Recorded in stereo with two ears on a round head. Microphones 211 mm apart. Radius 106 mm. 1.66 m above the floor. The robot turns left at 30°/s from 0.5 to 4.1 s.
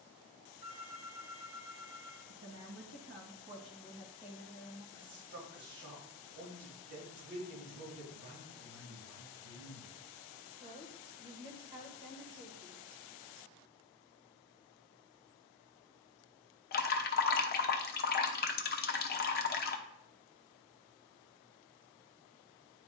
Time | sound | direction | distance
0.6 | a phone ringing | 75° right | 2.5 m
2.3 | a woman speaking | 120° right | 1.9 m
5.0 | a man speaking | 50° right (ahead or behind) | 1.7 m
10.6 | a woman speaking | 25° right (ahead or behind) | 1.6 m
16.7 | dripping | 40° left (ahead or behind) | 0.7 m